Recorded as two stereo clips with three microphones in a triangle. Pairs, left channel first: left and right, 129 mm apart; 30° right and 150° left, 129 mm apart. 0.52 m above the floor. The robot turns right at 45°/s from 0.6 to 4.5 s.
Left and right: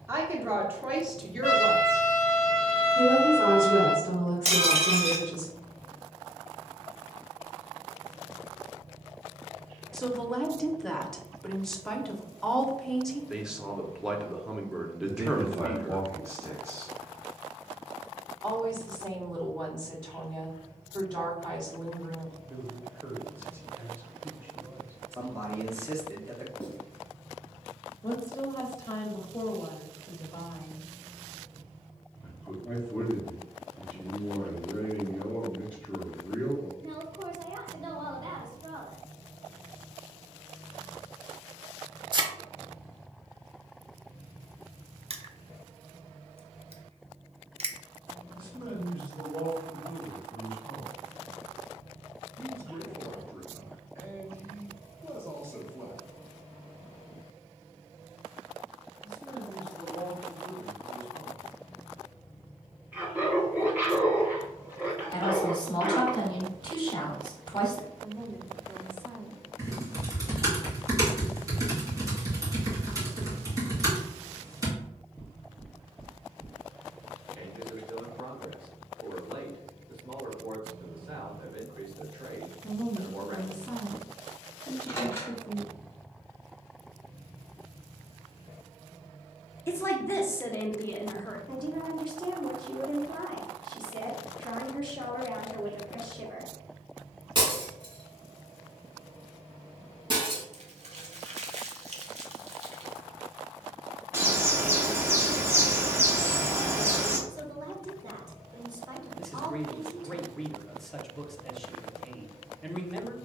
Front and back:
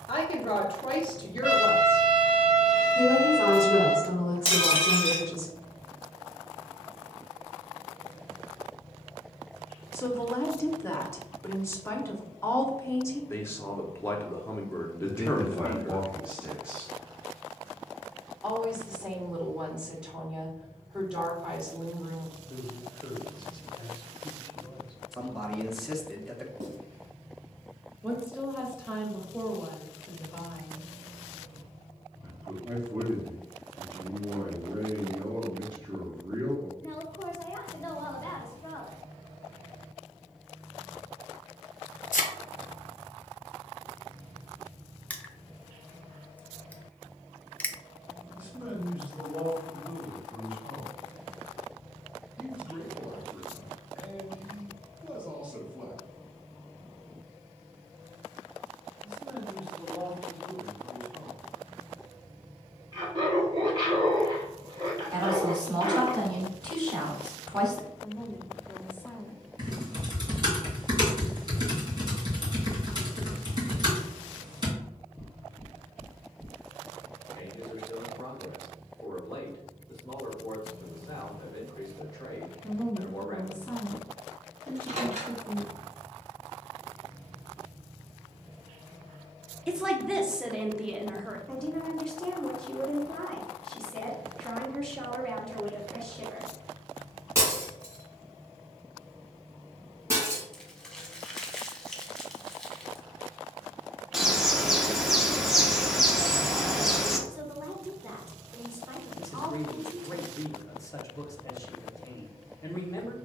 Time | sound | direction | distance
0.1 | a woman speaking | 30° right | 1.0 m
1.4 | a trumpet | 70° left | 1.2 m
3.0 | a woman speaking | 155° right | 1.9 m
4.5 | dishes clattering | 70° right | 0.8 m
9.9 | a woman speaking | 10° left | 0.7 m
13.3 | a man speaking | 15° right | 0.6 m
15.0 | a man speaking | 135° right | 1.1 m
18.4 | a woman speaking | 130° right | 1.9 m
22.5 | a man speaking | 30° right | 0.8 m
25.1 | a man speaking | 120° right | 0.8 m
26.6 | writing | 170° left | 0.9 m
28.0 | a woman speaking | 75° left | 1.0 m
32.2 | a man speaking | 165° left | 1.0 m
36.8 | a woman speaking | 80° right | 1.0 m
42.1 | a thud | 35° right | 0.5 m
45.1 | crushing | 105° right | 0.5 m
48.3 | a man speaking | 135° right | 2 m
52.4 | a man speaking | 140° right | 1.1 m
59.0 | a man speaking | 135° right | 1.3 m
62.9 | laughter | 165° right | 1.8 m
65.1 | a woman speaking | 120° left | 1.4 m
68.0 | a woman speaking | 65° right | 0.6 m
69.6 | typing on a keyboard | 155° right | 1.9 m
74.8 | knocking | 150° right | 1.6 m
77.3 | a man speaking | 75° right | 1.7 m
82.6 | a woman speaking | 30° left | 1.2 m
84.7 | a microwave | 155° left | 1.0 m
89.7 | a woman speaking | 80° left | 0.7 m
91.5 | a woman speaking | 110° right | 1.3 m
97.3 | breaking glass | 140° right | 1.7 m
100.5 | crumpling | 115° right | 0.8 m
104.1 | a bird | 130° right | 0.7 m
107.3 | a woman speaking | 145° right | 1.2 m
109.2 | a man speaking | 5° left | 0.7 m